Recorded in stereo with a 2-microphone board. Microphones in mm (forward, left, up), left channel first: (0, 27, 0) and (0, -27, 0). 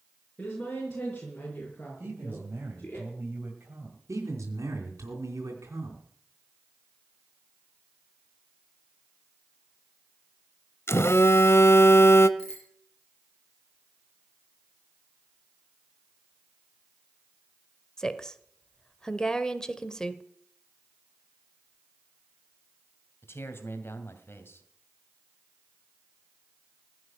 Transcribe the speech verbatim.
It is my intention, my dear Copperfield. Evans Mary to told me you had come. Evans Mary told me you had come. Six. Hungarian chicken soup. The tears ran down my face.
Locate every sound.
0.4 s a woman speaking: 20° left (ahead or behind), 5 m; by 3.0 s 30° left (ahead or behind), 6 m
2.0 s a man speaking: 40° right (ahead or behind), 2 m
4.1 s a man speaking: 70° right (ahead or behind), 3 m
10.9 s a phone buzzing: 55° left (ahead or behind), 0.7 m
12.4 s a bicycle bell: 20° left (ahead or behind), 6 m
18.0 s a woman speaking: 10° left (ahead or behind), 1.2 m
23.2 s a man speaking: 45° left (ahead or behind), 2.5 m